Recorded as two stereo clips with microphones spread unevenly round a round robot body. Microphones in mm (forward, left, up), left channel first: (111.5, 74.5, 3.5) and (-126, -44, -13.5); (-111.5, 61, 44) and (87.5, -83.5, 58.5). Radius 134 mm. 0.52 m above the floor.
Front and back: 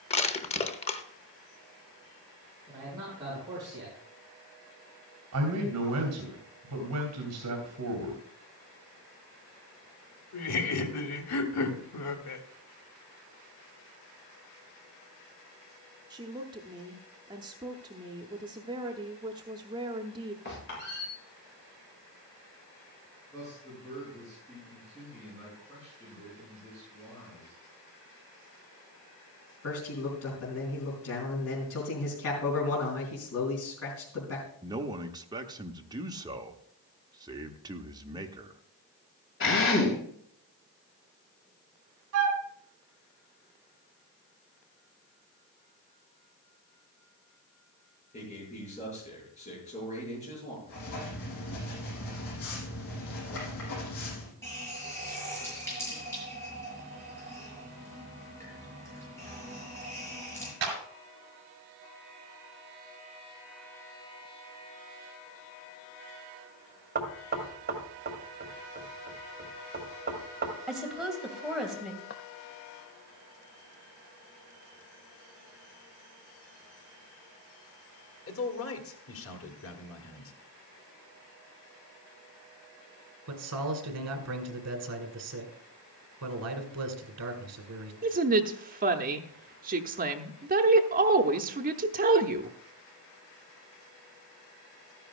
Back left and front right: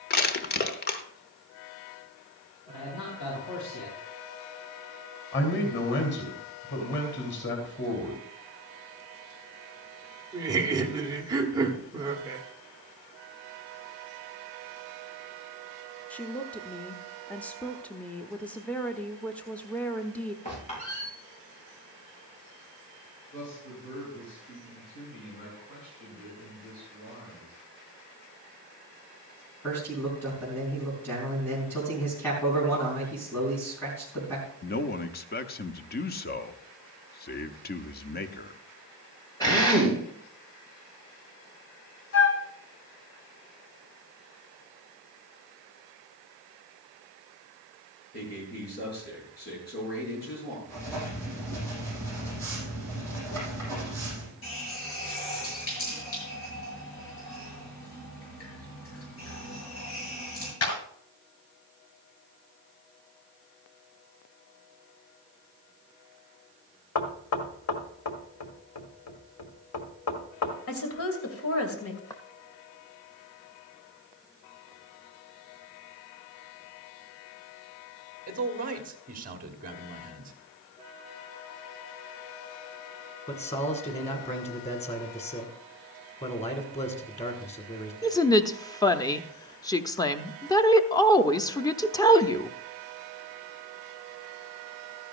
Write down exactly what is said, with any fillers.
But I have not got a horse yet. I made no answer, but went and sat forward. She looked at me and spoke to me with a severity which was rare indeed. Thus the bird was speaking to me, and I questioned it in this wise. First he looked up, and then he looked down, and then tilting his cap over one eye, he slowly scratched the back. No one expects him to do so, save to his maker. A K P substick, six or eight inches long. I suppose the forest makes... It's all right, he shouted, grabbing my hand. What solace do they not bring to the bedside of the sick? What a light of bliss to the darkness of rivers. Isn't it funny, she exclaimed, that I always forget to tell you.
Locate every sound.
0.1 s crushing: 95° left, 0.9 m
2.7 s a man speaking: 130° left, 5.5 m
5.3 s a man speaking: 175° right, 3 m
10.3 s laughter: 40° left, 1.6 m
16.1 s a woman speaking: 155° right, 0.8 m
20.4 s a squeak: 80° left, 7 m
23.3 s a man speaking: 105° left, 6.5 m
29.6 s a man speaking: 65° left, 4 m
34.6 s a man speaking: 145° left, 0.9 m
39.4 s a drill: 70° left, 3.5 m
42.1 s a flute: 170° left, 1.6 m
48.1 s a man speaking: 90° left, 8 m
50.7 s writing: 65° left, 5.5 m
54.4 s a running tap: 105° left, 7.5 m
60.6 s a clap: 175° left, 5 m
67.0 s knocking: 155° left, 1.5 m
70.7 s a woman speaking: 120° left, 2.5 m
72.1 s footsteps: 65° left, 0.8 m
78.3 s a man speaking: 10° left, 1.5 m
83.3 s a man speaking: 160° right, 2 m
88.0 s a woman speaking: 160° right, 0.7 m